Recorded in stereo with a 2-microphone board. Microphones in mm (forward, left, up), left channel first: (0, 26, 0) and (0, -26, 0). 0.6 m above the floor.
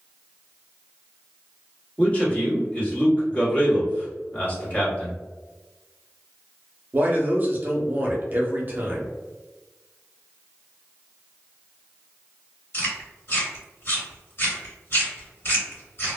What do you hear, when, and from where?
2.0 s a man speaking: 25° left (ahead or behind), 1.4 m
6.9 s a man speaking: 35° right (ahead or behind), 0.7 m
12.7 s chewing: 45° left (ahead or behind), 1.8 m